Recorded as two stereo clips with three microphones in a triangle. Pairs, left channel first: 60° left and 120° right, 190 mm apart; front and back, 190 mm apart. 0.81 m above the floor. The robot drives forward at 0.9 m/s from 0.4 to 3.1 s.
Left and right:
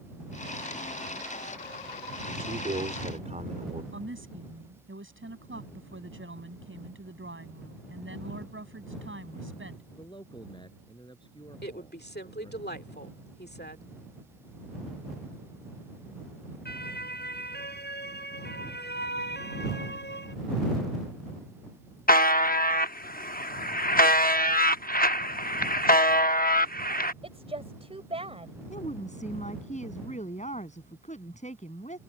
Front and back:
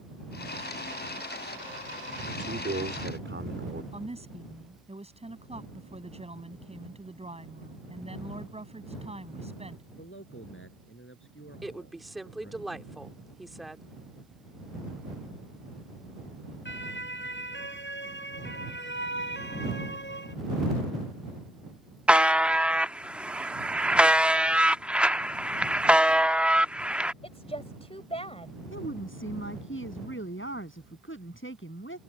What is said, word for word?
Two girls had a common order. On this evening, it was ten o'clock before the gentlemen came into the drawing room, and then Lord Rufford's time was spent. The local met in an obscure... It would be simply delightful, he said. It's just too bad. It wouldn't seem like he is really ours if we couldn't take him with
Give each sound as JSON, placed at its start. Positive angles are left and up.
{"t": 2.4, "sound": "a man speaking", "azimuth_deg": -165}
{"t": 3.9, "sound": "a woman speaking", "azimuth_deg": -120}
{"t": 9.9, "sound": "a man speaking", "azimuth_deg": -5}
{"t": 11.6, "sound": "a woman speaking", "azimuth_deg": 90}
{"t": 16.6, "sound": "a siren", "azimuth_deg": 25}
{"t": 22.1, "sound": "a buzzer", "azimuth_deg": 95}
{"t": 27.2, "sound": "a woman speaking", "azimuth_deg": -60}
{"t": 28.7, "sound": "a woman speaking", "azimuth_deg": 5}